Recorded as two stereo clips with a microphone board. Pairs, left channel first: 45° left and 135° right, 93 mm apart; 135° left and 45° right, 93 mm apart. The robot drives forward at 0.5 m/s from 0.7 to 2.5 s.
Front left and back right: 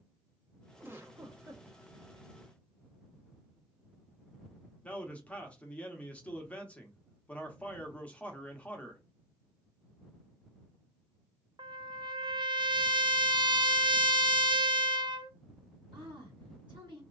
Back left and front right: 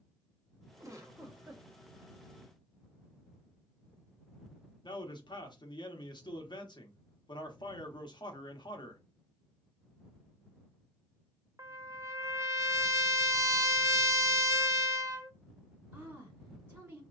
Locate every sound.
0.8 s a giggle: 75° right, 0.8 m; by 1.6 s 115° right, 0.9 m
4.8 s a man speaking: 115° left, 0.9 m
11.6 s a trumpet: 100° right, 0.5 m
15.9 s a woman speaking: 115° right, 2.0 m